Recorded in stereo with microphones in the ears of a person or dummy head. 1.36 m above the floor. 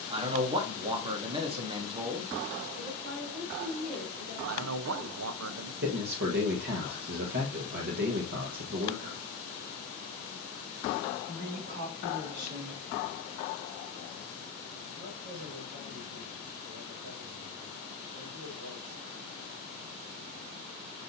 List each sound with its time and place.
0.1 s a man speaking: 20° right (ahead or behind), 1.6 m
2.7 s a woman speaking: 50° right (ahead or behind), 4 m
4.5 s a man speaking: 75° right (ahead or behind), 0.9 m
5.8 s a man speaking: 55° right (ahead or behind), 1.3 m
11.3 s a woman speaking: 60° right (ahead or behind), 3 m
15.0 s a man speaking: 85° right, 5.5 m